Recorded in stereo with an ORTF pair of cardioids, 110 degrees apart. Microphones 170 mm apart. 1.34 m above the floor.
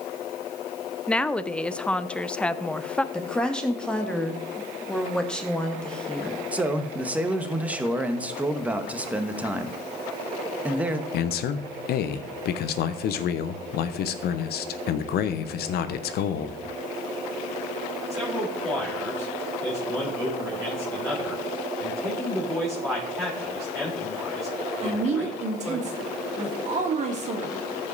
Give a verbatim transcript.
Nowadays, haunters have more fun. The crash and clatter were what she wanted to hear. So, the sailors went ashore and strolled about to spend the time. And there... Answer A, because life is real, life is earnest, and the grave is not its goal. Several choirs placed one over against another, and taking the voice by catches, anthematized... I mean it intensely, with all my soul.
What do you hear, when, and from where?
1.1 s a woman speaking: 5° left, 0.6 m
3.1 s a woman speaking: 5° left, 1.4 m
6.5 s a man speaking: 10° right, 1.3 m
11.1 s a man speaking: 70° left, 0.9 m
18.1 s a man speaking: straight ahead, 4 m
24.8 s a woman speaking: 40° right, 2.5 m